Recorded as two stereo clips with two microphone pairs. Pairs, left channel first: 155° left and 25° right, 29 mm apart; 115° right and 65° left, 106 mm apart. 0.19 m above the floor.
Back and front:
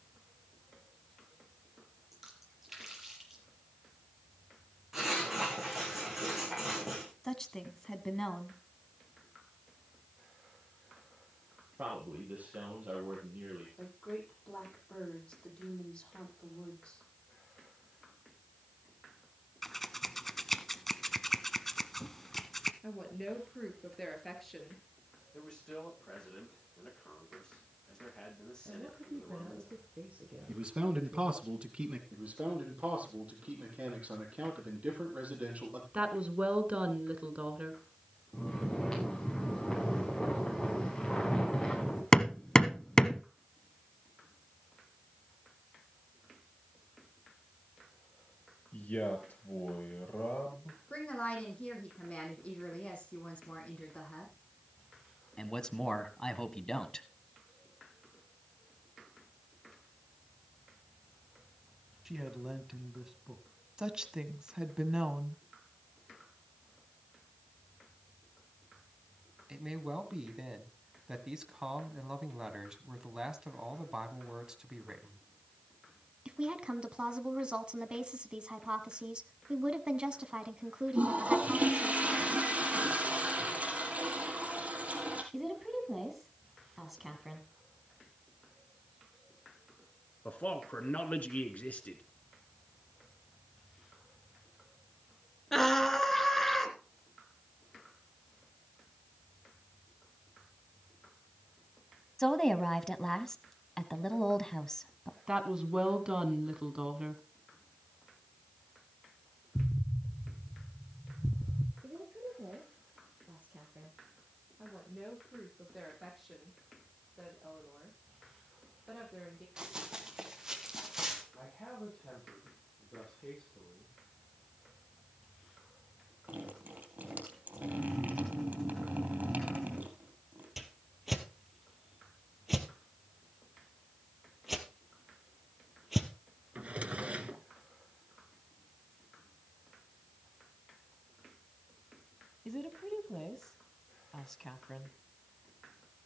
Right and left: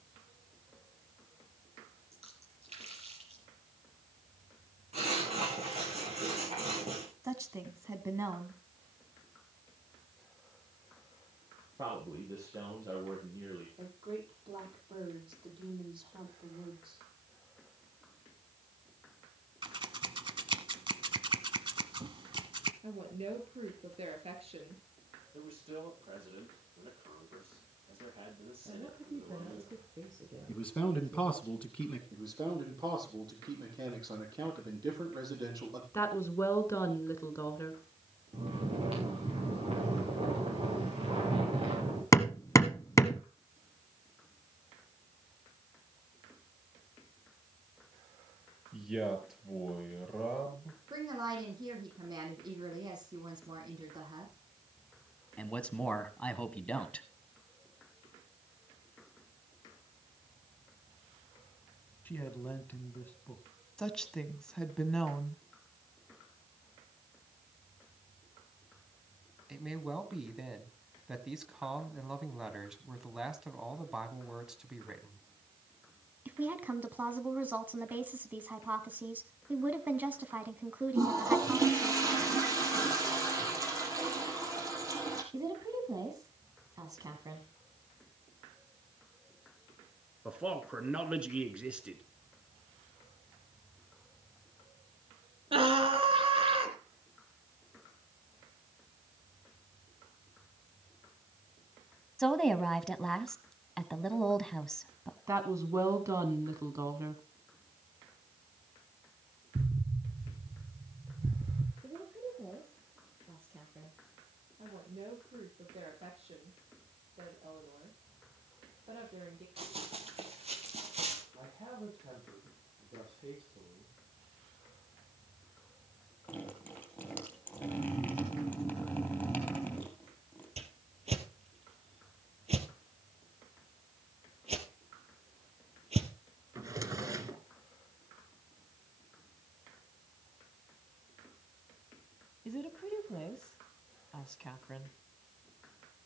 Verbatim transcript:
Such things had been known. Probably the stones are worth nearly... Like great black birds, the demons haunt the woods. I want no proof of their affection. There was still a president and a Congress, as there had been a Senate. What have you done? That was his face again. It was found impossible to keep me- It was found impossible to keep mechanics on account of indifferent residential... That was well done, little daughter. Я твой раб. Bring the light in here, he commanded eagerly as he once more entered the hut. And what's more, I hope you don't. She had lent him this book. Such things had been known. It may well be, then, that these calm and loving letters were the last of all the Bible words to be written. If we had come to plausible results on the basis of these hypotheses, we would have been justified in concluding that the hypotheses... Is it a pretty place? Asked Catherine. Before chronology existed. So they arrived at last at the little old house. That was well done, little daughter. Is it a pretty place? Asked Catherine. I want no proof of their affection, said Eleanor, but of their indifference. I have attempted, thus hastily. Is it a pretty place? Asked Catherine.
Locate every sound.
2.1 s a splash: 60° left, 6 m
4.9 s writing: 60° left, 7.5 m
7.2 s a woman speaking: 105° left, 1.3 m
11.8 s a man speaking: 10° left, 5 m
13.8 s a woman speaking: 100° left, 8.5 m
19.6 s scissors: 80° left, 0.6 m
22.8 s a woman speaking: 75° left, 3.5 m
25.3 s a man speaking: 90° left, 10 m
28.6 s a woman speaking: 15° left, 3 m
30.5 s a man speaking: 45° right, 1.4 m
32.1 s a man speaking: 15° left, 6.5 m
35.9 s a woman speaking: 55° right, 2 m
38.3 s snoring: 90° left, 7 m
42.1 s hammering: 155° right, 0.9 m
48.7 s a man speaking: 155° left, 4.5 m
50.9 s a woman speaking: 115° left, 7.5 m
55.4 s a man speaking: straight behind, 1.3 m
62.0 s a man speaking: 85° right, 1.4 m
63.8 s a woman speaking: 40° right, 1.2 m
69.5 s a man speaking: 10° right, 1.4 m
76.2 s a woman speaking: 5° left, 1.4 m
81.0 s a toilet flushing: 10° left, 3.5 m
85.3 s a woman speaking: 65° left, 1.9 m
90.2 s a man speaking: 145° left, 2 m
95.5 s a scream: 80° left, 2.5 m
102.2 s a woman speaking: 170° left, 1.0 m
105.3 s a woman speaking: 25° left, 1.9 m
109.5 s an explosion: 105° left, 0.8 m
111.8 s a woman speaking: straight ahead, 3 m
114.6 s a woman speaking: 65° left, 7 m
119.6 s running footsteps: 40° left, 3.5 m; by 121.2 s 55° left, 3.5 m
121.3 s a man speaking: 100° left, 7 m
126.3 s dripping: 40° right, 3 m
130.6 s a whoosh: 60° left, 1.5 m
136.6 s a drawer: 10° left, 0.9 m
142.4 s a woman speaking: straight behind, 1.0 m